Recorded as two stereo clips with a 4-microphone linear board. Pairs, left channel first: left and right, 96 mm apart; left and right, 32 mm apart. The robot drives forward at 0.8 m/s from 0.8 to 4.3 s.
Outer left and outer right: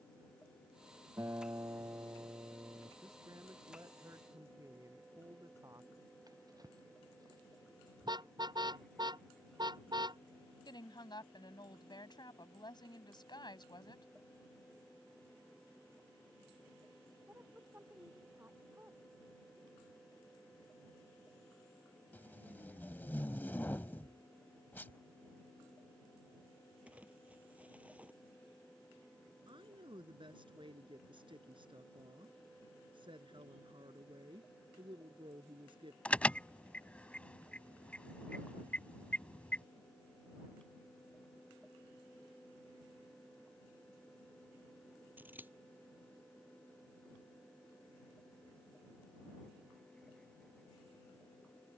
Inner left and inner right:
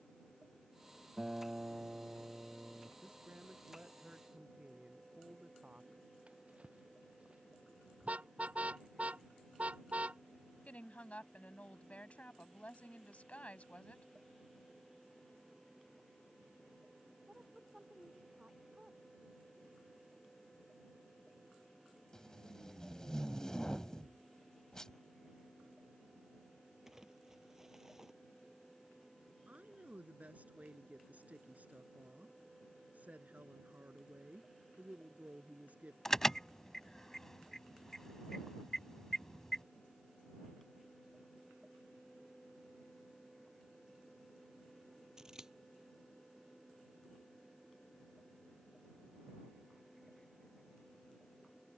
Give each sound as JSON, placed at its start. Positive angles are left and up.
{"t": 1.2, "sound": "a guitar", "side_deg": -30}
{"t": 3.0, "sound": "a man speaking", "side_deg": -30}
{"t": 6.3, "sound": "a drawer", "side_deg": -40}
{"t": 8.0, "sound": "a car horn", "side_deg": -50}
{"t": 10.7, "sound": "a woman speaking", "side_deg": 50}
{"t": 17.3, "sound": "a woman speaking", "side_deg": -20}
{"t": 22.1, "sound": "tape being pulled", "side_deg": 20}
{"t": 26.9, "sound": "crumpling", "side_deg": -15}
{"t": 29.5, "sound": "a woman speaking", "side_deg": -60}
{"t": 36.0, "sound": "an alarm", "side_deg": 15}
{"t": 45.2, "sound": "scissors", "side_deg": -20}